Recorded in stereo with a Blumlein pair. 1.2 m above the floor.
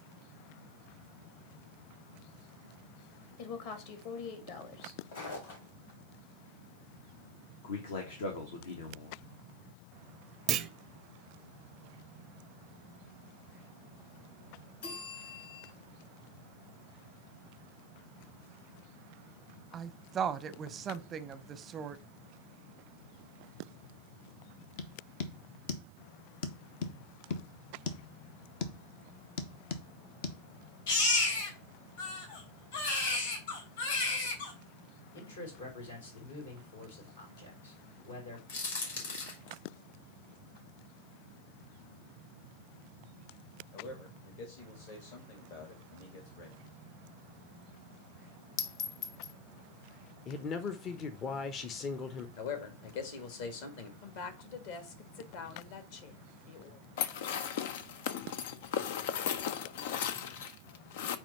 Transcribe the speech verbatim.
It will cost you forty-eight dollars. Greek-like struggles would be no more. I thought it was something of the sort. Interest represents the moving force of objects, whether However, I guess he will say something about it when he gets ready. He had never figured why she singled him. However, I guess he will say something. Come back to the desk and sit down in that chair.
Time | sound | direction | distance
3.4 | a woman speaking | 50° left | 2.0 m
5.1 | footsteps | 55° left | 4 m
7.6 | a man speaking | 65° left | 1.5 m
10.5 | a clunk | 35° right | 0.7 m
14.8 | a bell | 65° left | 4 m
19.7 | a woman speaking | 25° right | 0.7 m
24.8 | tapping | 50° left | 1.1 m
30.9 | a baby crying | 60° left | 3.5 m
35.1 | a man speaking | 70° left | 3.5 m
38.5 | a crack | 60° left | 4 m
43.7 | a man speaking | 50° left | 2 m
48.6 | a clink | 40° left | 1.0 m
50.2 | a man speaking | 30° left | 0.9 m
52.4 | a man speaking | 55° left | 2.0 m
54.0 | a woman speaking | 50° left | 1.7 m
57.0 | dishes clattering | 55° left | 0.6 m